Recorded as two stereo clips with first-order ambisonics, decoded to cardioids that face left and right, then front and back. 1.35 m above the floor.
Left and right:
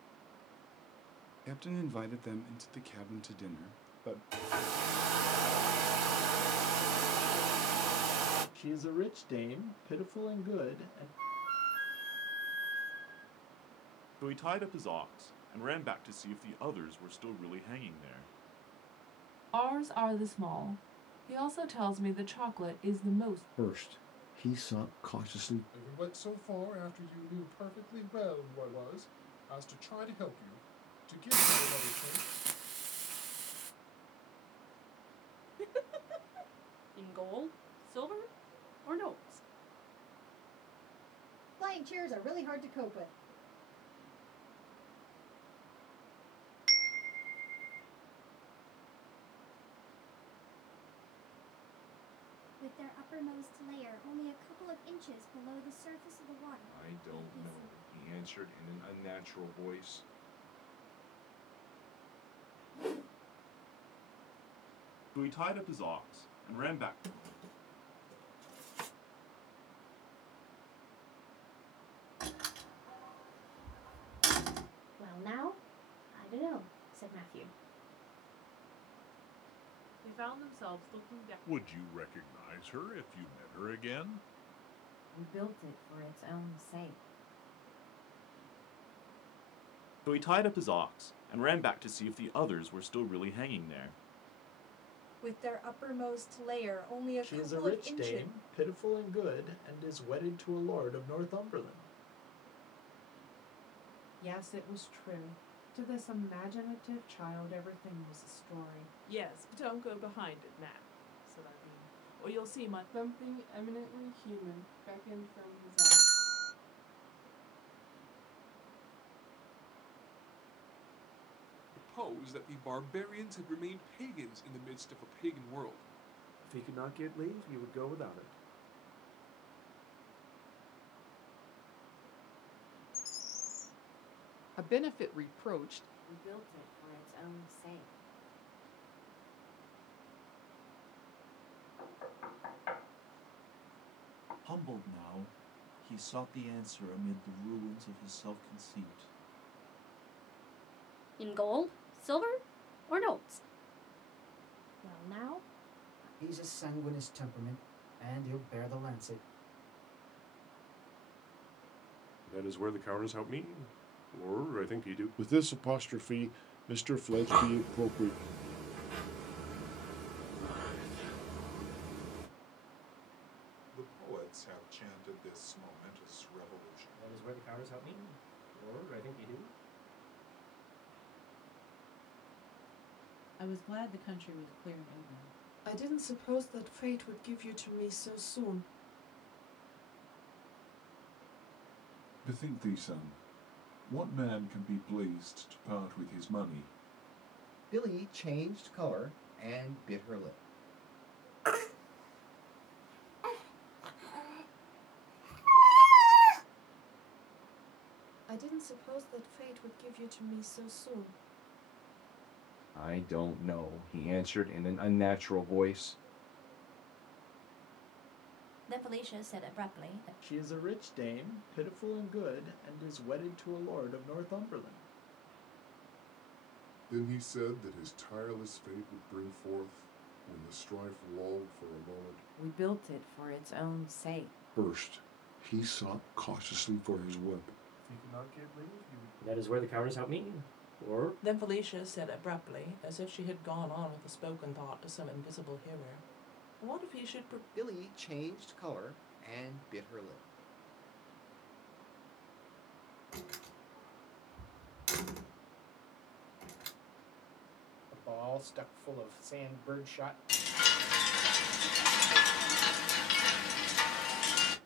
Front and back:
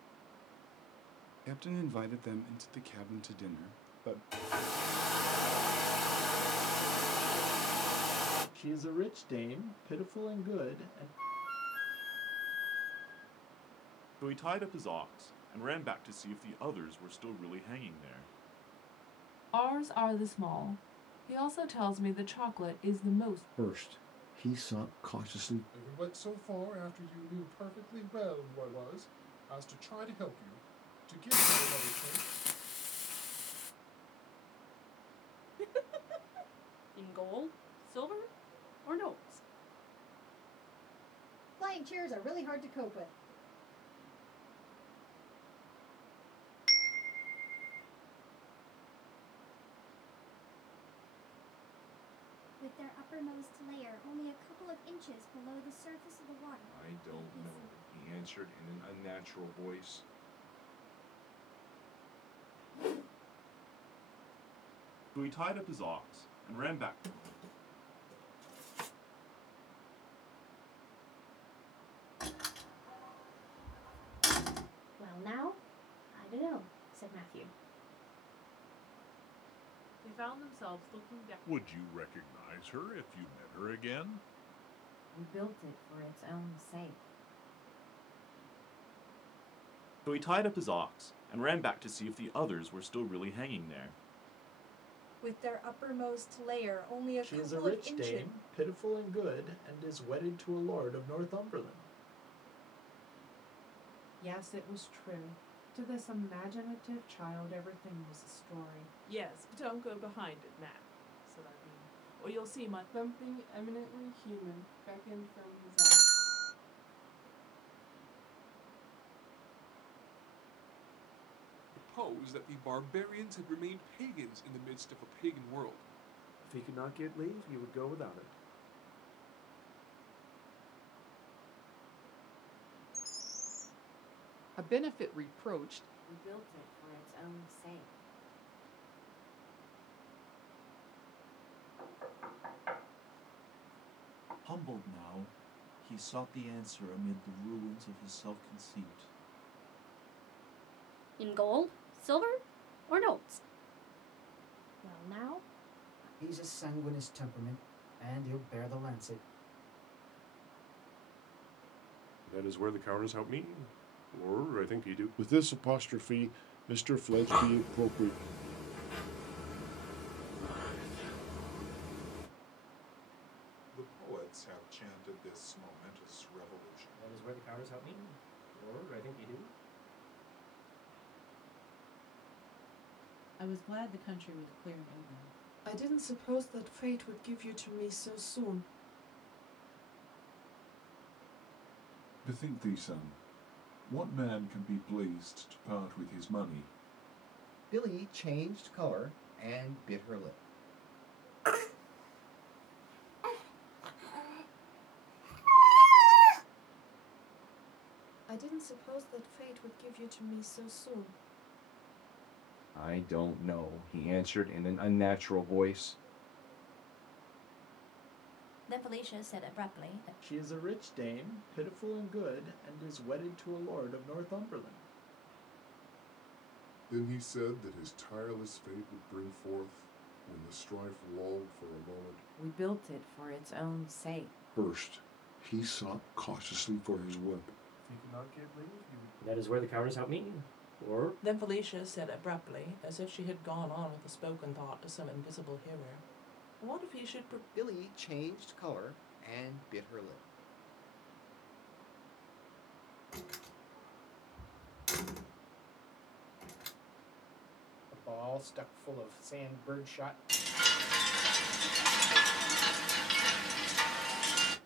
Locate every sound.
1.5 s a man speaking: 165° right, 0.5 m
4.3 s a hair dryer: 85° right, 2.5 m
8.6 s a man speaking: 45° left, 1.5 m
11.2 s a flute: 85° right, 2.5 m
14.2 s a man speaking: 120° right, 0.6 m
19.5 s a woman speaking: 35° right, 1.0 m
23.6 s a man speaking: 105° left, 0.7 m
25.7 s a man speaking: 115° left, 1.4 m
31.3 s a hiss: 55° right, 0.6 m
35.6 s a giggle: 150° right, 0.6 m
37.0 s a woman speaking: 45° right, 0.7 m
41.6 s a woman speaking: 90° right, 1.3 m
46.7 s a chime: 65° right, 0.8 m
52.6 s a woman speaking: 125° right, 1.9 m
56.7 s a man speaking: 70° left, 1.3 m
62.7 s a whoosh: straight ahead, 0.8 m
65.2 s a man speaking: 110° left, 1.9 m
67.0 s a drawer: 125° right, 2.0 m
72.2 s a door slam: 85° right, 2 m
75.0 s a woman speaking: 120° right, 1.1 m
80.0 s a woman speaking: 75° right, 2.5 m
81.5 s a man speaking: 45° left, 0.5 m
85.1 s a woman speaking: 75° left, 1.2 m
90.1 s a man speaking: 90° left, 0.6 m
95.2 s a woman speaking: 145° right, 1.1 m
97.2 s a man speaking: 105° left, 1.3 m
104.2 s a woman speaking: 90° left, 1.0 m
109.1 s a woman speaking: 85° left, 0.9 m
112.9 s a woman speaking: 120° right, 2 m
115.8 s a bell: 140° right, 1.0 m
121.8 s a man speaking: 170° right, 0.6 m
126.4 s a man speaking: 50° right, 0.8 m
132.9 s a bird: 85° left, 1.2 m
134.6 s a woman speaking: 115° left, 0.6 m
136.0 s a woman speaking: 75° left, 1.8 m
141.8 s knocking: 100° left, 1.9 m
144.4 s a man speaking: 125° right, 1.7 m
151.2 s a woman speaking: 175° left, 0.6 m
154.8 s a woman speaking: 135° right, 0.5 m
156.2 s a man speaking: 110° right, 2 m
162.3 s a man speaking: straight behind, 0.6 m
165.2 s a man speaking: 155° right, 0.5 m
167.1 s breathing: 75° right, 1.2 m
173.7 s a man speaking: 85° right, 1.6 m
176.9 s a man speaking: 125° right, 1.5 m
183.4 s a woman speaking: 50° left, 1.4 m
185.7 s a woman speaking: 70° left, 2 m
192.2 s a man speaking: 120° right, 1.7 m
197.7 s a man speaking: 150° right, 1.0 m
201.4 s a baby crying: 145° right, 0.7 m
208.3 s a woman speaking: 55° right, 1.1 m
212.8 s a man speaking: 35° left, 0.6 m
218.7 s a woman speaking: 35° right, 1.0 m
220.2 s a man speaking: 100° left, 0.8 m
226.9 s a man speaking: 115° right, 2 m
232.4 s a woman speaking: 85° left, 0.8 m
234.6 s a man speaking: 75° right, 1.1 m
237.8 s a man speaking: 85° right, 2.5 m
239.2 s a man speaking: 135° right, 0.9 m
241.2 s a woman speaking: 55° left, 1.2 m
247.6 s a man speaking: 5° right, 0.7 m
253.1 s a door slam: 100° right, 2.5 m
257.9 s a man speaking: 85° right, 2.0 m
260.3 s a chime: 95° left, 1.0 m